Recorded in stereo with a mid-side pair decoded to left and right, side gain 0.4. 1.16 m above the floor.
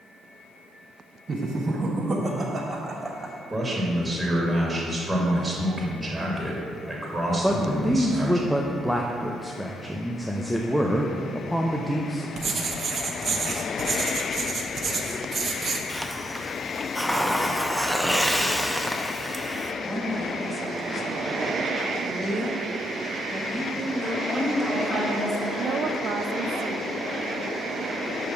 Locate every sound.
1.3 s laughter: 35° right, 1.1 m; by 3.4 s 15° right, 2 m
3.5 s a man speaking: 10° right, 2.5 m
7.4 s a man speaking: 5° left, 0.7 m
12.4 s writing: 45° right, 1.0 m
15.9 s a hiss: straight ahead, 0.6 m
19.8 s a woman speaking: 10° right, 1.5 m
24.3 s a woman speaking: 25° left, 3 m
25.6 s a woman speaking: 60° right, 0.5 m